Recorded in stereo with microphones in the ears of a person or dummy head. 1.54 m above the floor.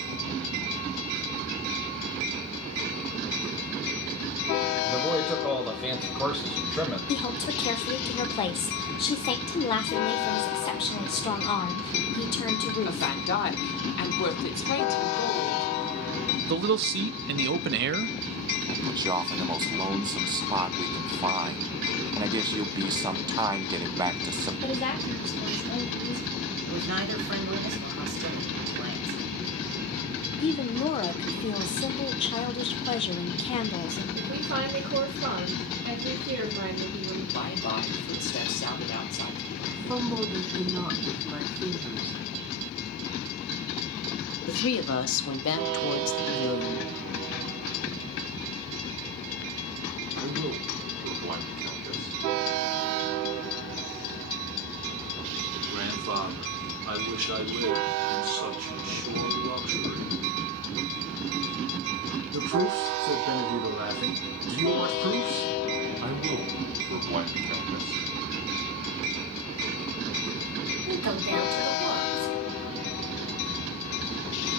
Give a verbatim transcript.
The boy took all the fancy courses to trim it. He helped her carefully to her place. She thanked him laughingly for his exceptionally strong arm. He turned to Ruth. A Van Dyke, and worth its weight in gold. The little seat in the open air? Put you off in the most lonesome spot we can find. And I guess you'll be some time getting back to some... But his acting was easy. It was neither friendliness nor hostility in his ways. Even Laura could feel a simple, childish pleasure in candles. And if we finally correspond, every fear of mine will be removed. By-by, footsteps sounded outside. Fumbled with the knot with my fingers. The three of us went back towards the pavilion. I will, replied the Countess. Grandfather, I wish I lived in such sure luxury. The proofs, said Benedetto, laughing. Do you want proofs? I will, replied the Countess. We go down to the woods.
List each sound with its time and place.
4.8 s a man speaking: centre (ahead or behind), 1.5 m
7.1 s a woman speaking: 25° left (ahead or behind), 0.7 m
12.8 s a woman speaking: 60° left (ahead or behind), 1.3 m
16.4 s a man speaking: 60° right (ahead or behind), 0.5 m
18.7 s a man speaking: 20° right (ahead or behind), 0.6 m
24.6 s a woman speaking: 50° left (ahead or behind), 1.6 m
26.7 s a man speaking: 85° right, 1.9 m
30.4 s a woman speaking: 30° left (ahead or behind), 0.7 m
34.1 s a woman speaking: 70° right (ahead or behind), 2 m
37.3 s a man speaking: 65° left (ahead or behind), 4 m
39.7 s a woman speaking: 5° right (ahead or behind), 1.3 m
44.5 s a woman speaking: 70° left (ahead or behind), 1.1 m
50.1 s a man speaking: 85° right, 1.7 m
55.7 s a man speaking: 85° right, 1.6 m
62.3 s a man speaking: 70° right (ahead or behind), 1.8 m
66.0 s a man speaking: 40° right (ahead or behind), 1.1 m
70.9 s a woman speaking: 75° right (ahead or behind), 2 m